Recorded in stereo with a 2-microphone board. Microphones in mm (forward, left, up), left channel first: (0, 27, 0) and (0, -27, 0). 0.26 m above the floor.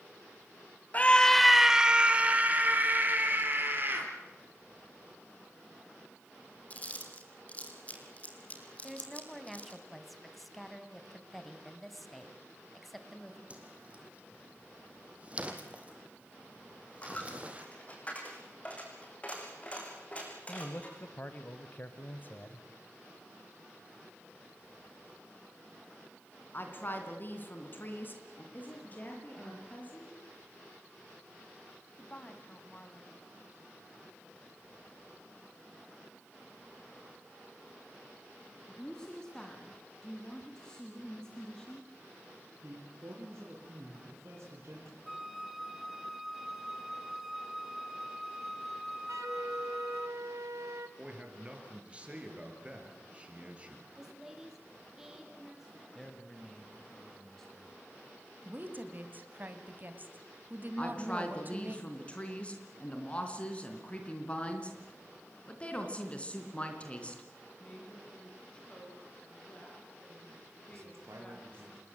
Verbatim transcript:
There is no more natural place for the scattering of confetti than this state, except the movie. He looked the party over carefully and said, I've tried the leaves from the trees, and isn't Jackie our cousin? Goodbye, Count Marlin. Lucy is fine. Do you want her to see you in this condition? The organs of opinion refers to data. We have nothing to say about that, she answered. This lady's aid and They're the remaining. Wait a bit, cried the guest, who did not I've tried the leaves from the trees, and the mosses and creeping vines, but they don't seem to suit my taste.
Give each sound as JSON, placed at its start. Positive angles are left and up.
{"t": 0.9, "sound": "a scream", "side_deg": 30, "distance_m": 1.3}
{"t": 6.7, "sound": "chewing", "side_deg": 30, "distance_m": 3.0}
{"t": 8.8, "sound": "a woman speaking", "side_deg": 0, "distance_m": 2.0}
{"t": 13.5, "sound": "a whoosh", "side_deg": -25, "distance_m": 2.5}
{"t": 17.0, "sound": "a dropped coin", "side_deg": 25, "distance_m": 5.0}
{"t": 20.5, "sound": "a man speaking", "side_deg": 40, "distance_m": 1.4}
{"t": 26.5, "sound": "a woman speaking", "side_deg": 40, "distance_m": 3.0}
{"t": 28.5, "sound": "a woman speaking", "side_deg": 30, "distance_m": 6.5}
{"t": 32.0, "sound": "a woman speaking", "side_deg": 25, "distance_m": 2.5}
{"t": 38.7, "sound": "a woman speaking", "side_deg": 10, "distance_m": 2.5}
{"t": 42.6, "sound": "a man speaking", "side_deg": -55, "distance_m": 6.0}
{"t": 45.1, "sound": "a flute", "side_deg": -5, "distance_m": 0.9}
{"t": 49.1, "sound": "a flute", "side_deg": -85, "distance_m": 1.0}
{"t": 51.0, "sound": "a man speaking", "side_deg": -20, "distance_m": 4.5}
{"t": 54.0, "sound": "a woman speaking", "side_deg": -5, "distance_m": 5.5}
{"t": 56.0, "sound": "a man speaking", "side_deg": 5, "distance_m": 2.0}
{"t": 58.5, "sound": "a woman speaking", "side_deg": -35, "distance_m": 2.0}
{"t": 60.8, "sound": "a woman speaking", "side_deg": 20, "distance_m": 3.5}
{"t": 67.6, "sound": "a woman speaking", "side_deg": 20, "distance_m": 5.0}
{"t": 70.7, "sound": "a man speaking", "side_deg": -60, "distance_m": 5.5}